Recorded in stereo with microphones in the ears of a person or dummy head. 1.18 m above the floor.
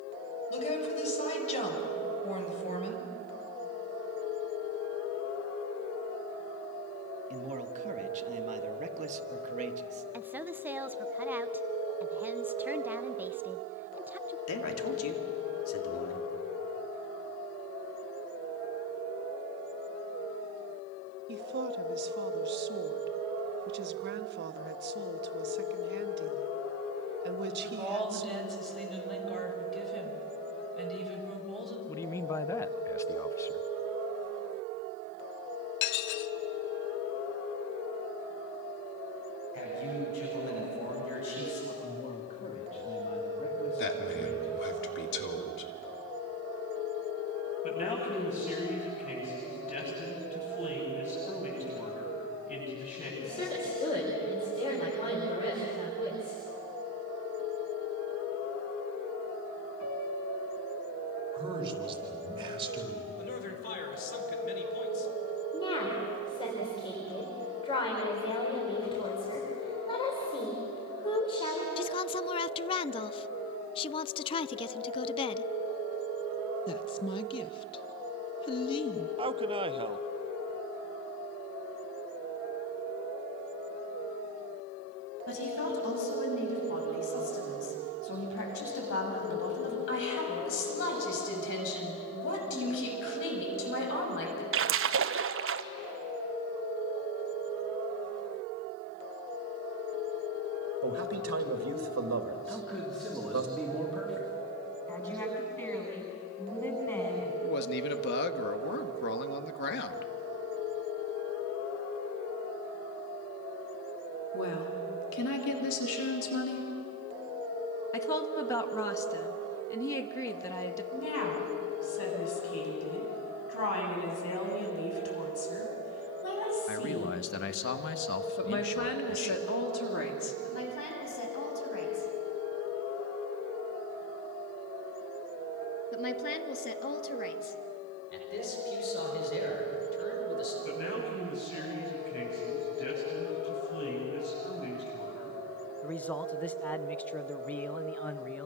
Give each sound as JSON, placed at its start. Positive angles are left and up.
{"t": 0.5, "sound": "a woman speaking", "side_deg": 35, "distance_m": 6.0}
{"t": 7.3, "sound": "a man speaking", "side_deg": -45, "distance_m": 1.6}
{"t": 10.1, "sound": "a woman speaking", "side_deg": -10, "distance_m": 0.7}
{"t": 14.5, "sound": "a man speaking", "side_deg": 80, "distance_m": 2.5}
{"t": 21.3, "sound": "a woman speaking", "side_deg": -60, "distance_m": 1.3}
{"t": 27.5, "sound": "a woman speaking", "side_deg": 0, "distance_m": 6.5}
{"t": 31.9, "sound": "a man speaking", "side_deg": 15, "distance_m": 0.5}
{"t": 35.8, "sound": "dishes clattering", "side_deg": 60, "distance_m": 0.7}
{"t": 39.5, "sound": "a man speaking", "side_deg": 80, "distance_m": 8.5}
{"t": 41.8, "sound": "a man speaking", "side_deg": 35, "distance_m": 2.5}
{"t": 43.8, "sound": "a man speaking", "side_deg": 60, "distance_m": 3.5}
{"t": 47.6, "sound": "a man speaking", "side_deg": 35, "distance_m": 9.5}
{"t": 53.2, "sound": "a woman speaking", "side_deg": 30, "distance_m": 4.5}
{"t": 59.8, "sound": "a piano", "side_deg": 65, "distance_m": 3.5}
{"t": 61.3, "sound": "a man speaking", "side_deg": -35, "distance_m": 4.0}
{"t": 63.2, "sound": "a man speaking", "side_deg": 45, "distance_m": 4.5}
{"t": 65.5, "sound": "a woman speaking", "side_deg": 30, "distance_m": 3.5}
{"t": 71.8, "sound": "a woman speaking", "side_deg": 25, "distance_m": 0.6}
{"t": 76.7, "sound": "a woman speaking", "side_deg": 20, "distance_m": 0.8}
{"t": 79.2, "sound": "a man speaking", "side_deg": -25, "distance_m": 0.5}
{"t": 85.3, "sound": "a woman speaking", "side_deg": 70, "distance_m": 8.0}
{"t": 89.9, "sound": "a woman speaking", "side_deg": 65, "distance_m": 8.0}
{"t": 94.5, "sound": "a splash", "side_deg": -60, "distance_m": 0.8}
{"t": 100.8, "sound": "a man speaking", "side_deg": -75, "distance_m": 1.7}
{"t": 102.5, "sound": "a man speaking", "side_deg": 5, "distance_m": 2.5}
{"t": 104.9, "sound": "a woman speaking", "side_deg": 15, "distance_m": 8.5}
{"t": 107.4, "sound": "a man speaking", "side_deg": 55, "distance_m": 1.4}
{"t": 114.3, "sound": "a woman speaking", "side_deg": 75, "distance_m": 3.0}
{"t": 117.9, "sound": "a woman speaking", "side_deg": 15, "distance_m": 1.8}
{"t": 120.9, "sound": "a woman speaking", "side_deg": 80, "distance_m": 7.5}
{"t": 126.7, "sound": "a man speaking", "side_deg": 60, "distance_m": 1.1}
{"t": 128.4, "sound": "a woman speaking", "side_deg": 65, "distance_m": 3.0}
{"t": 130.4, "sound": "a woman speaking", "side_deg": 85, "distance_m": 7.0}
{"t": 135.9, "sound": "a woman speaking", "side_deg": 45, "distance_m": 1.9}
{"t": 138.1, "sound": "a man speaking", "side_deg": 55, "distance_m": 5.5}
{"t": 140.6, "sound": "a man speaking", "side_deg": 55, "distance_m": 7.0}
{"t": 145.8, "sound": "a man speaking", "side_deg": 10, "distance_m": 0.7}